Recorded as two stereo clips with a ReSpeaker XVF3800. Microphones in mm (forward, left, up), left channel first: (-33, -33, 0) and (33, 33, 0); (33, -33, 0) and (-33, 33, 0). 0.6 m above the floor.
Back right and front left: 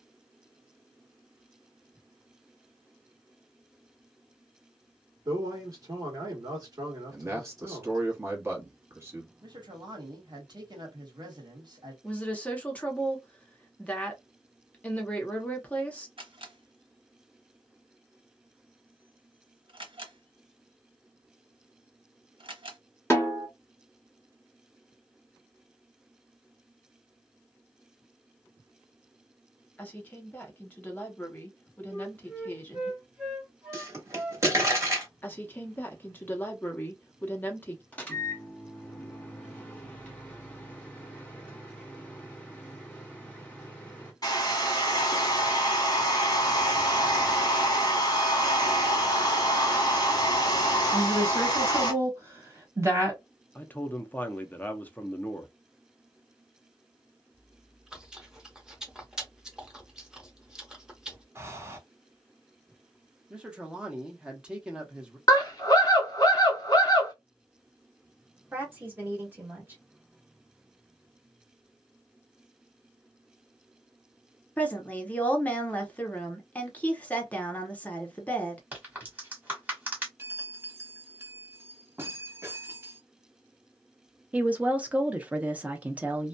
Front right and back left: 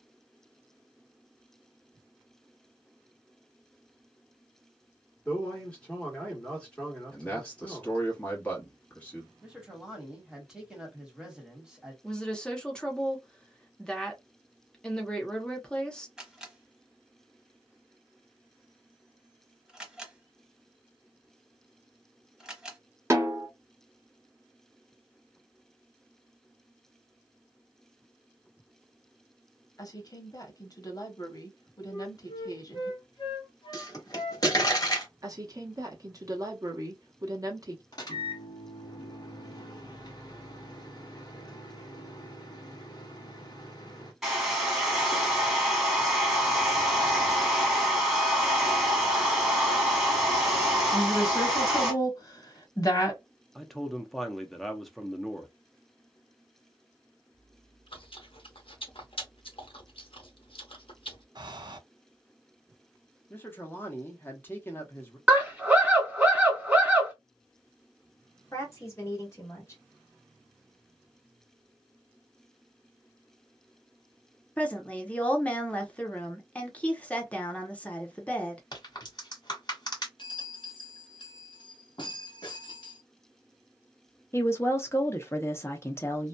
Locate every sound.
5.2 s a man speaking: 25° left, 1.5 m
7.1 s a man speaking: 10° left, 1.1 m
9.4 s a man speaking: 55° left, 1.3 m
12.0 s a woman speaking: 100° right, 0.8 m
16.2 s a camera shutter: 50° left, 1.2 m
23.1 s a snare drum: straight behind, 0.9 m
29.8 s a woman speaking: 70° right, 0.9 m
31.9 s a flute: 35° right, 1.0 m
33.7 s a pop: 5° right, 1.2 m
35.2 s a woman speaking: 165° left, 0.8 m
37.9 s a microwave: 65° right, 1.2 m
44.2 s a hair dryer: 145° right, 1.3 m
50.9 s a woman speaking: 5° right, 1.3 m
53.5 s a man speaking: 130° right, 0.5 m
57.3 s chewing: 40° right, 0.8 m
61.4 s breathing: 105° left, 0.5 m
63.3 s a man speaking: 25° right, 0.9 m
65.3 s a scream: 160° right, 1.7 m
68.5 s a woman speaking: 10° right, 1.5 m
74.6 s a woman speaking: 90° right, 0.8 m
78.7 s a crack: 25° right, 1.4 m
80.2 s a bell: 20° right, 0.9 m
84.3 s a woman speaking: 15° right, 0.6 m